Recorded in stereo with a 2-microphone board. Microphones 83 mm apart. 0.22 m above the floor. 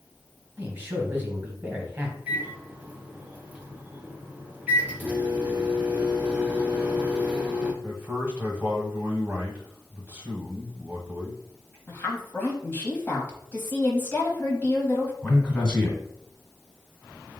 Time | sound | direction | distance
0.6 | a man speaking | 25° right (ahead or behind) | 1.2 m
2.3 | a microwave | 20° right (ahead or behind) | 0.8 m
7.8 | a man speaking | 25° right (ahead or behind) | 1.0 m
11.9 | a woman speaking | 25° left (ahead or behind) | 1.0 m
15.2 | a man speaking | 10° left (ahead or behind) | 1.7 m